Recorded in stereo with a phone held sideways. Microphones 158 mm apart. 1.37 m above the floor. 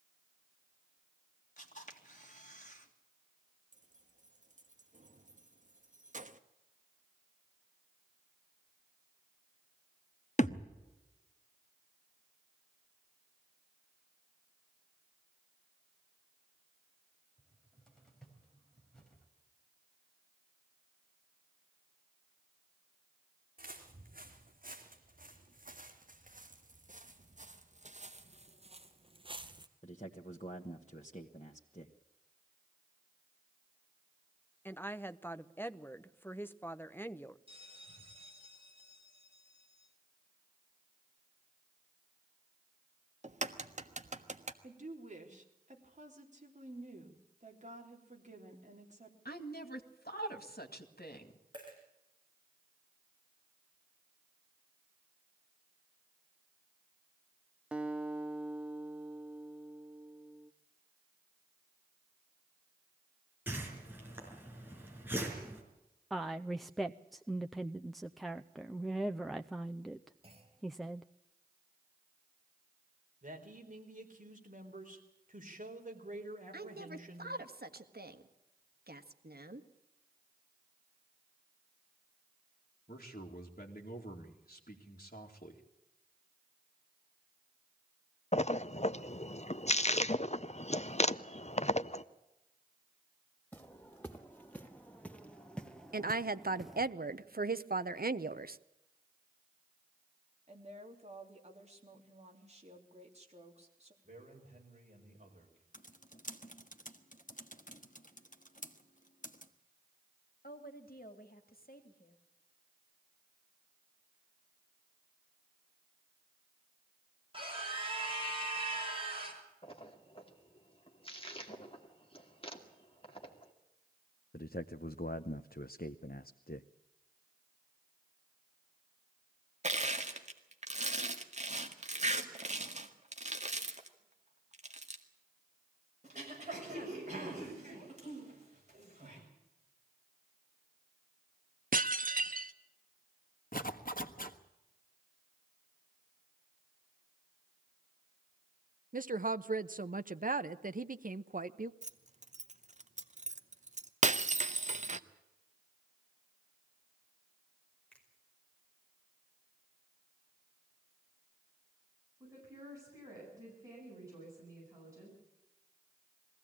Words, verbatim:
The detective was glad enough to escape and ask Dick. And I had thought of Edward for his father and yours. I do wish I positively knew that God had forgiven and accepted. I never thought of such a thing. I respect independence of character wherever I find it, he said. That evening, the accused members, to show the greater apprehension... I never thought of such a thing, gasped Nam. Mercer was bending over me, speaking softly. And I had thought of Edward for his father and yours. And therewithal the other smote him on his shield great strokes. So Baron Henry and the other. Oh, what a deal we have to say to you. The detective was glad enough to escape and ask Dick. Mister Hobbs read so much about it that he became quite bewildered. With a purer spirit did Fanny rejoice in the intelligence.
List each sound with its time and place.
1.6 s a camera shutter: 55° left (ahead or behind), 2.5 m
3.7 s keys jangling: 55° right (ahead or behind), 1.1 m
10.4 s a thud: 50° left (ahead or behind), 1.0 m
17.4 s a cupboard door: 5° left (ahead or behind), 5 m
23.6 s footsteps: 65° right (ahead or behind), 4.5 m; by 29.7 s 25° right (ahead or behind), 1.5 m
29.8 s a man speaking: 45° left (ahead or behind), 1.3 m
34.6 s a woman speaking: 15° left (ahead or behind), 0.9 m
37.5 s a bell: 35° right (ahead or behind), 4 m
43.2 s a crack: 50° right (ahead or behind), 1.3 m
44.6 s a woman speaking: 50° right (ahead or behind), 3.5 m
49.2 s a woman speaking: 80° left, 2.5 m
51.5 s a dropped coin: 30° right (ahead or behind), 6.5 m
57.7 s a guitar: 5° right (ahead or behind), 0.9 m
63.5 s a whoosh: 15° right (ahead or behind), 5 m
66.1 s a woman speaking: centre (ahead or behind), 0.5 m
70.2 s a clunk: 35° right (ahead or behind), 4 m
73.2 s a man speaking: 55° right (ahead or behind), 4 m
76.5 s a woman speaking: 80° right, 1.6 m
82.9 s a man speaking: 60° left (ahead or behind), 2.5 m
88.3 s a splash: 45° left (ahead or behind), 0.5 m
93.5 s footsteps: 10° left (ahead or behind), 2 m; by 96.9 s 5° right (ahead or behind), 1.3 m
95.9 s a woman speaking: 70° right (ahead or behind), 0.9 m
100.5 s a woman speaking: 45° right (ahead or behind), 3.5 m
104.0 s a man speaking: 50° right (ahead or behind), 7.5 m
105.7 s typing on a keyboard: 55° left (ahead or behind), 1.3 m
110.4 s a woman speaking: 70° left (ahead or behind), 2.5 m
117.3 s a scream: 35° right (ahead or behind), 6.5 m
119.6 s a splash: 35° left (ahead or behind), 2.5 m
124.3 s a man speaking: 75° left (ahead or behind), 0.6 m
129.6 s crushing: 45° right (ahead or behind), 1.9 m
136.0 s throat clearing: 45° right (ahead or behind), 7 m
141.7 s dishes clattering: 60° right (ahead or behind), 0.7 m
143.5 s a zipper: 65° left (ahead or behind), 1.4 m
148.9 s a woman speaking: 60° right (ahead or behind), 0.7 m
151.8 s keys jangling: 50° right (ahead or behind), 0.9 m
154.0 s breaking glass: 50° right (ahead or behind), 0.7 m
157.9 s a finger snap: 10° left (ahead or behind), 5 m
162.2 s a woman speaking: 20° right (ahead or behind), 10 m